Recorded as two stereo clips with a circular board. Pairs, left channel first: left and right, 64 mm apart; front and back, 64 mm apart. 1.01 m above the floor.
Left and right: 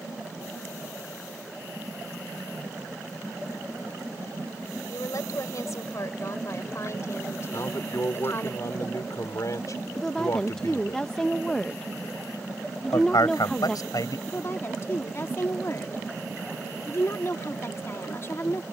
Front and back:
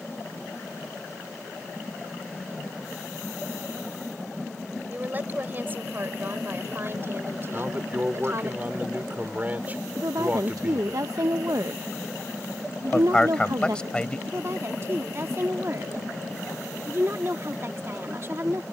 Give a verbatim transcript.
Now that you're working on the Newcomb Ranch, you ought to be without saying a word. Of our complex I D. Go by them too, without saying a word. You do not know how vexed I am. I shall have no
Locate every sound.
4.9 s a woman speaking: 120° left; by 8.5 s 140° left
7.5 s a man speaking: 120° left
10.0 s a woman speaking: 165° left
12.9 s a man speaking: 75° left
14.3 s a woman speaking: 135° left